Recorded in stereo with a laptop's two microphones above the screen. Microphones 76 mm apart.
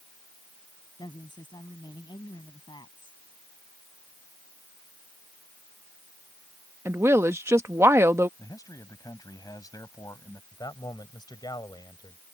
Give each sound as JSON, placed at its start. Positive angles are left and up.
{"t": 1.0, "sound": "a woman speaking", "side_deg": 80}
{"t": 6.8, "sound": "a woman speaking", "side_deg": -35}
{"t": 8.4, "sound": "a man speaking", "side_deg": 55}
{"t": 10.5, "sound": "a man speaking", "side_deg": 65}